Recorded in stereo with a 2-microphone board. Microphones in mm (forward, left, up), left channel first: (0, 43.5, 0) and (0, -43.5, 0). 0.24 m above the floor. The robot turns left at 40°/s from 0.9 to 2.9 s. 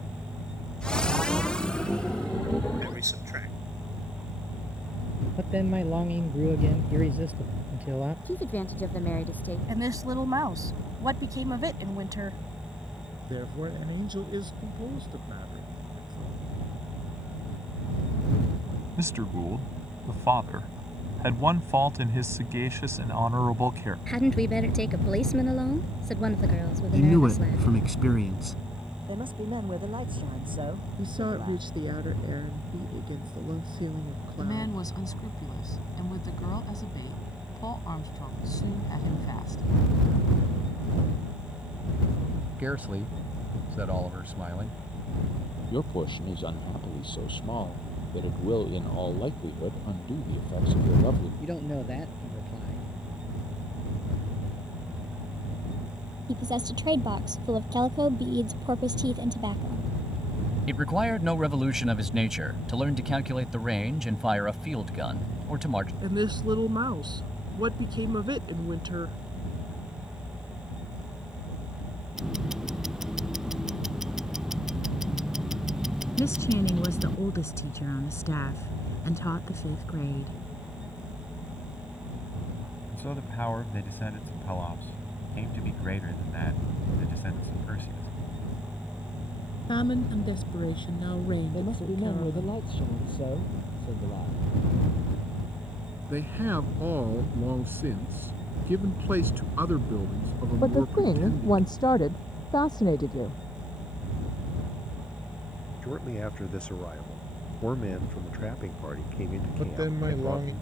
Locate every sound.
2.8 s a man speaking: 40° right (ahead or behind); by 3.5 s 35° right (ahead or behind)
5.4 s a man speaking: 15° right (ahead or behind)
8.2 s a woman speaking: 20° left (ahead or behind)
9.7 s a woman speaking: 45° right (ahead or behind)
13.2 s a man speaking: 60° right (ahead or behind)
19.0 s a man speaking: 35° right (ahead or behind)
24.1 s a woman speaking: 5° left (ahead or behind)
26.9 s a man speaking: centre (ahead or behind)
29.1 s a man speaking: 75° right (ahead or behind)
31.0 s a woman speaking: 70° right (ahead or behind)
34.4 s a woman speaking: 50° left (ahead or behind)
42.6 s a man speaking: 20° right (ahead or behind)
45.7 s a man speaking: 65° left (ahead or behind)
51.4 s a man speaking: 5° left (ahead or behind)
56.3 s a woman speaking: 50° right (ahead or behind)
60.7 s a man speaking: 5° right (ahead or behind)
66.0 s a woman speaking: 60° right (ahead or behind)
72.2 s ticking: 5° right (ahead or behind)
76.2 s a woman speaking: 35° left (ahead or behind)
82.9 s a man speaking: 25° left (ahead or behind)
89.7 s a woman speaking: 70° left (ahead or behind)
91.5 s a man speaking: 75° left (ahead or behind)
96.1 s a man speaking: 25° right (ahead or behind)
100.6 s a woman speaking: 50° left (ahead or behind)
105.8 s a man speaking: 10° left (ahead or behind)
109.6 s a man speaking: 45° right (ahead or behind)